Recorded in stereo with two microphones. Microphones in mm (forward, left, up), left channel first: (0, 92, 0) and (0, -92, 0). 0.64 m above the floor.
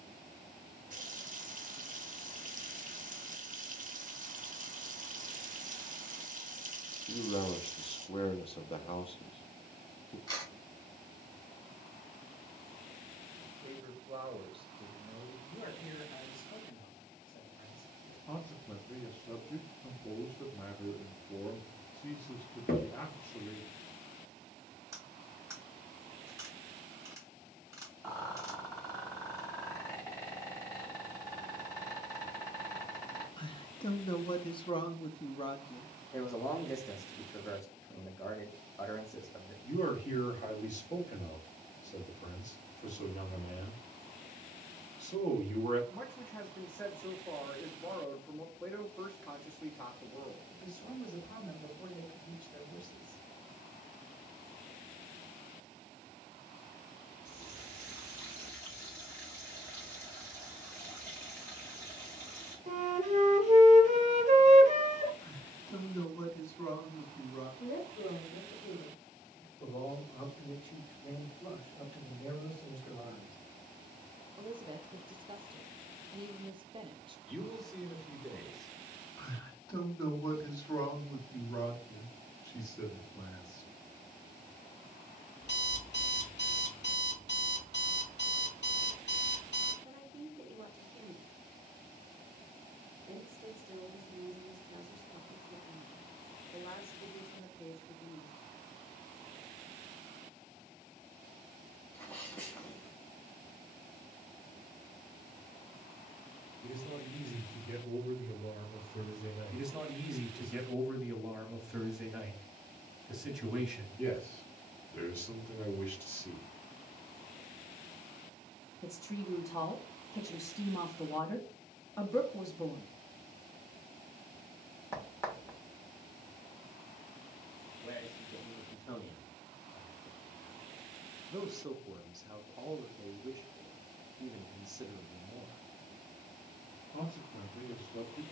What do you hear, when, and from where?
0.9 s a running tap: 45° right (ahead or behind), 0.6 m
7.1 s a man speaking: 30° left (ahead or behind), 0.6 m
10.3 s a camera shutter: 20° left (ahead or behind), 1.8 m
13.4 s a woman speaking: 30° right (ahead or behind), 0.8 m
15.5 s a man speaking: 50° left (ahead or behind), 1.1 m
18.3 s a man speaking: 10° left (ahead or behind), 0.7 m
22.7 s a crack: 55° left (ahead or behind), 1.1 m
24.9 s cutlery clinking: 20° right (ahead or behind), 1.7 m
28.0 s a rattle: 20° left (ahead or behind), 2.5 m
33.4 s a man speaking: 25° left (ahead or behind), 0.5 m
36.1 s a man speaking: 15° left (ahead or behind), 1.0 m
39.6 s a man speaking: 40° left (ahead or behind), 1.2 m
45.9 s a man speaking: 10° left (ahead or behind), 1.0 m
50.5 s a woman speaking: 25° left (ahead or behind), 2 m
57.2 s a running tap: 15° left (ahead or behind), 1.8 m
62.7 s a flute: 40° right (ahead or behind), 0.6 m
65.2 s a man speaking: 15° left (ahead or behind), 2.5 m
67.6 s a woman speaking: 55° left (ahead or behind), 1.6 m
69.6 s a man speaking: 40° left (ahead or behind), 2.5 m
74.4 s a woman speaking: 25° right (ahead or behind), 0.6 m
77.3 s a man speaking: centre (ahead or behind), 1.5 m
79.2 s a man speaking: 20° left (ahead or behind), 2 m
85.4 s an alarm clock: 75° left (ahead or behind), 1.1 m
89.8 s a woman speaking: 35° right (ahead or behind), 1.7 m
96.5 s a woman speaking: 30° left (ahead or behind), 1.3 m
101.9 s a sneeze: 10° left (ahead or behind), 0.7 m
106.6 s a man speaking: 50° left (ahead or behind), 1.4 m
109.5 s a man speaking: 5° right (ahead or behind), 1.3 m
114.0 s a man speaking: 10° left (ahead or behind), 1.2 m
118.8 s a woman speaking: 15° left (ahead or behind), 0.9 m
124.9 s a crack: 15° left (ahead or behind), 1.4 m
127.8 s a man speaking: 20° left (ahead or behind), 1.0 m
131.3 s a man speaking: 20° right (ahead or behind), 0.5 m
136.9 s a man speaking: 50° left (ahead or behind), 1.4 m